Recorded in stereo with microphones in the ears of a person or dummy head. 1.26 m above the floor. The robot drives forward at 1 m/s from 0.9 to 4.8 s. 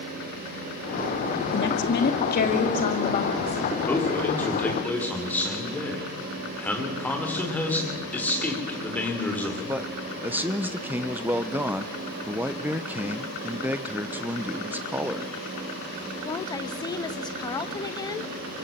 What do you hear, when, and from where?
1.5 s a woman speaking: 70° left (ahead or behind), 2.5 m; by 3.6 s 35° left (ahead or behind), 3.5 m
3.9 s a man speaking: 15° left (ahead or behind), 3.5 m; by 9.6 s 10° left (ahead or behind), 4.5 m
9.7 s a man speaking: 5° right (ahead or behind), 1.0 m
16.2 s a woman speaking: 25° left (ahead or behind), 1.2 m